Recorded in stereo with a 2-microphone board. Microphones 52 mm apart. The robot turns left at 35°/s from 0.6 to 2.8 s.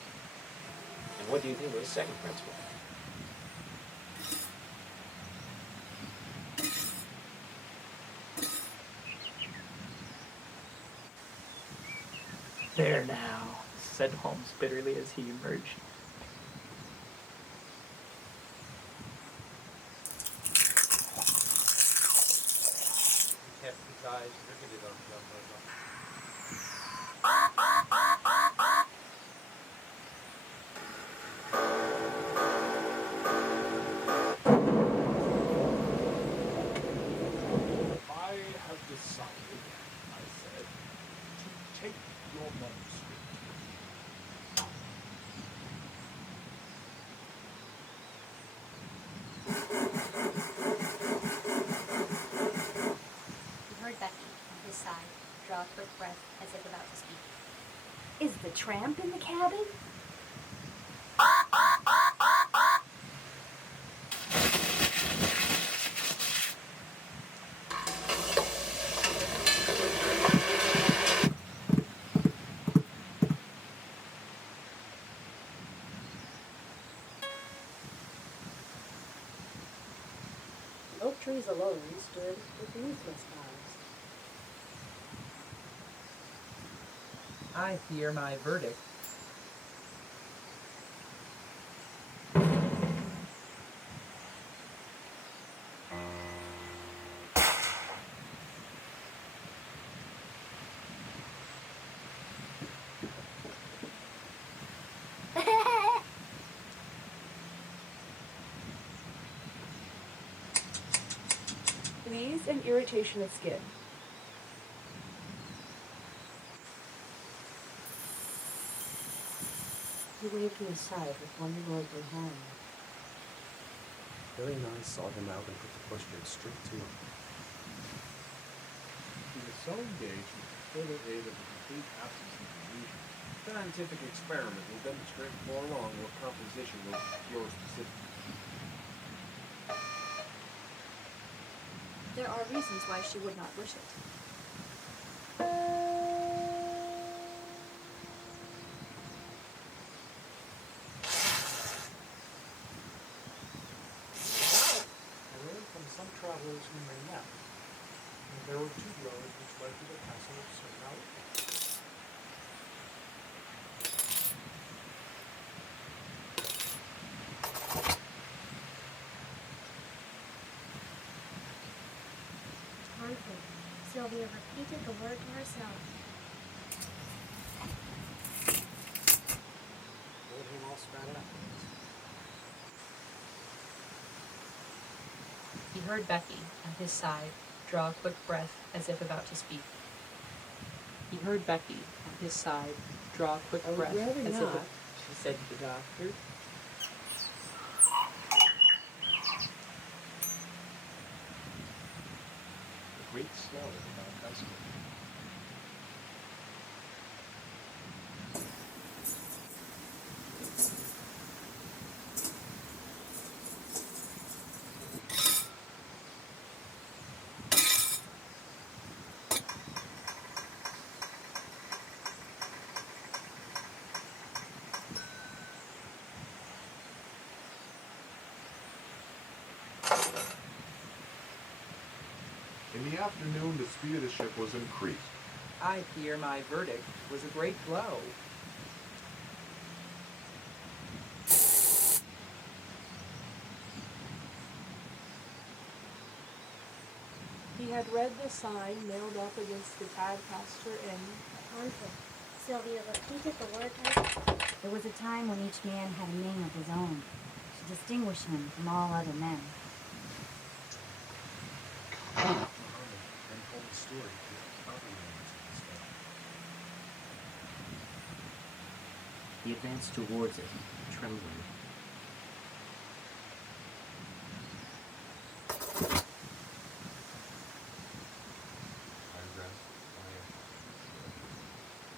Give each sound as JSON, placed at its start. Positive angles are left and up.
{"t": 1.2, "sound": "a man speaking", "azimuth_deg": -160, "distance_m": 1.6}
{"t": 4.2, "sound": "dishes clattering", "side_deg": 60, "distance_m": 2.5}
{"t": 9.1, "sound": "a bird", "side_deg": 55, "distance_m": 2.0}
{"t": 12.8, "sound": "a man speaking", "side_deg": 20, "distance_m": 0.8}
{"t": 20.1, "sound": "chewing", "side_deg": 50, "distance_m": 0.6}
{"t": 23.4, "sound": "a man speaking", "side_deg": -15, "distance_m": 1.1}
{"t": 25.7, "sound": "a bird", "side_deg": -5, "distance_m": 1.4}
{"t": 27.2, "sound": "an alarm", "side_deg": 40, "distance_m": 0.9}
{"t": 30.8, "sound": "a chime", "side_deg": 30, "distance_m": 1.7}
{"t": 34.5, "sound": "a door slam", "side_deg": 45, "distance_m": 1.8}
{"t": 38.1, "sound": "a man speaking", "side_deg": 25, "distance_m": 1.3}
{"t": 44.6, "sound": "a snare drum", "side_deg": 25, "distance_m": 1.6}
{"t": 49.5, "sound": "sawing", "side_deg": 55, "distance_m": 0.5}
{"t": 53.7, "sound": "a woman speaking", "side_deg": 20, "distance_m": 2.0}
{"t": 58.2, "sound": "a woman speaking", "side_deg": -30, "distance_m": 0.9}
{"t": 61.2, "sound": "an alarm", "side_deg": 25, "distance_m": 0.9}
{"t": 64.1, "sound": "crumpling", "side_deg": 20, "distance_m": 0.5}
{"t": 67.7, "sound": "frying", "side_deg": -15, "distance_m": 0.6}
{"t": 70.3, "sound": "tapping", "side_deg": 75, "distance_m": 1.5}
{"t": 77.2, "sound": "a guitar", "side_deg": 30, "distance_m": 1.7}
{"t": 80.9, "sound": "a woman speaking", "side_deg": 35, "distance_m": 1.6}
{"t": 87.5, "sound": "a woman speaking", "side_deg": 15, "distance_m": 1.4}
{"t": 89.0, "sound": "a bell", "side_deg": 30, "distance_m": 2.5}
{"t": 92.3, "sound": "an explosion", "side_deg": 35, "distance_m": 0.5}
{"t": 95.9, "sound": "a piano", "side_deg": 45, "distance_m": 2.5}
{"t": 97.3, "sound": "a gunshot", "side_deg": -65, "distance_m": 0.6}
{"t": 102.6, "sound": "footsteps", "side_deg": 10, "distance_m": 0.7}
{"t": 105.3, "sound": "laughter", "side_deg": 20, "distance_m": 0.8}
{"t": 110.5, "sound": "scissors", "side_deg": 60, "distance_m": 1.8}
{"t": 112.0, "sound": "a woman speaking", "side_deg": -40, "distance_m": 1.0}
{"t": 117.8, "sound": "keys jangling", "side_deg": 5, "distance_m": 1.1}
{"t": 120.2, "sound": "a woman speaking", "side_deg": 25, "distance_m": 1.4}
{"t": 124.3, "sound": "a man speaking", "side_deg": -5, "distance_m": 1.0}
{"t": 129.3, "sound": "a man speaking", "side_deg": 20, "distance_m": 0.9}
{"t": 133.4, "sound": "a man speaking", "side_deg": 25, "distance_m": 1.0}
{"t": 136.9, "sound": "a doorbell", "side_deg": 15, "distance_m": 2.5}
{"t": 142.2, "sound": "a woman speaking", "side_deg": -10, "distance_m": 1.0}
{"t": 145.4, "sound": "a guitar", "side_deg": 15, "distance_m": 0.8}
{"t": 151.0, "sound": "a zipper", "side_deg": 10, "distance_m": 1.4}
{"t": 155.3, "sound": "a man speaking", "side_deg": 30, "distance_m": 1.6}
{"t": 161.3, "sound": "cutlery clinking", "side_deg": 5, "distance_m": 0.6}
{"t": 167.4, "sound": "writing", "side_deg": 35, "distance_m": 2.5}
{"t": 173.0, "sound": "a woman speaking", "side_deg": 15, "distance_m": 1.3}
{"t": 176.7, "sound": "tearing paper", "side_deg": 35, "distance_m": 1.9}
{"t": 180.3, "sound": "a man speaking", "side_deg": -10, "distance_m": 1.2}
{"t": 185.7, "sound": "a woman speaking", "side_deg": 25, "distance_m": 2.0}
{"t": 191.1, "sound": "a woman speaking", "side_deg": 20, "distance_m": 1.8}
{"t": 193.6, "sound": "a woman speaking", "side_deg": 25, "distance_m": 1.8}
{"t": 196.8, "sound": "a bird", "side_deg": -60, "distance_m": 0.5}
{"t": 200.2, "sound": "a bell", "side_deg": -45, "distance_m": 0.8}
{"t": 203.0, "sound": "a man speaking", "side_deg": 20, "distance_m": 1.2}
{"t": 208.3, "sound": "keys jangling", "side_deg": 60, "distance_m": 1.2}
{"t": 215.1, "sound": "dishes clattering", "side_deg": 5, "distance_m": 0.9}
{"t": 219.5, "sound": "a rattle", "side_deg": -75, "distance_m": 0.9}
{"t": 224.9, "sound": "a bell", "side_deg": 50, "distance_m": 1.6}
{"t": 229.8, "sound": "a drawer", "side_deg": 10, "distance_m": 0.7}
{"t": 232.7, "sound": "a man speaking", "side_deg": -10, "distance_m": 1.4}
{"t": 234.2, "sound": "a splash", "side_deg": -40, "distance_m": 0.5}
{"t": 235.6, "sound": "a woman speaking", "side_deg": 0, "distance_m": 0.8}
{"t": 241.3, "sound": "a hiss", "side_deg": -5, "distance_m": 0.5}
{"t": 247.6, "sound": "a woman speaking", "side_deg": 10, "distance_m": 0.9}
{"t": 251.5, "sound": "a woman speaking", "side_deg": -20, "distance_m": 1.5}
{"t": 252.9, "sound": "a rattle", "side_deg": 30, "distance_m": 1.6}
{"t": 254.6, "sound": "a woman speaking", "side_deg": 15, "distance_m": 1.2}
{"t": 260.7, "sound": "a zipper", "side_deg": 60, "distance_m": 2.0}
{"t": 262.6, "sound": "a man speaking", "side_deg": 35, "distance_m": 1.8}
{"t": 269.4, "sound": "a man speaking", "side_deg": 55, "distance_m": 1.9}
{"t": 275.5, "sound": "writing", "side_deg": 50, "distance_m": 2.5}
{"t": 279.1, "sound": "a man speaking", "side_deg": 45, "distance_m": 2.0}